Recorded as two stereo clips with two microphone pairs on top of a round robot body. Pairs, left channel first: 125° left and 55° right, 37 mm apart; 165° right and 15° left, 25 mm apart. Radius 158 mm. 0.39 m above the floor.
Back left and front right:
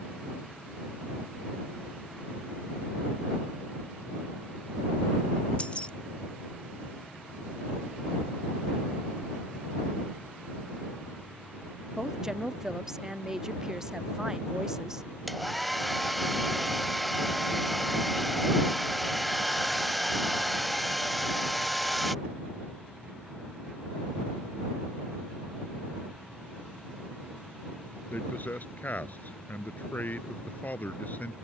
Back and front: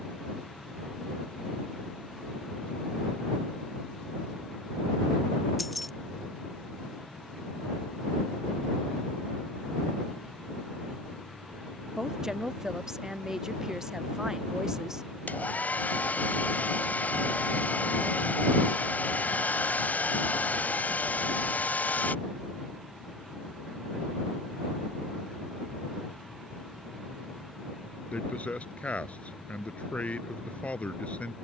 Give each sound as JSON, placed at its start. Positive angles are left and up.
{"t": 5.6, "sound": "keys jangling", "azimuth_deg": 105}
{"t": 12.0, "sound": "a woman speaking", "azimuth_deg": -15}
{"t": 15.3, "sound": "a hair dryer", "azimuth_deg": -145}
{"t": 28.1, "sound": "a man speaking", "azimuth_deg": 165}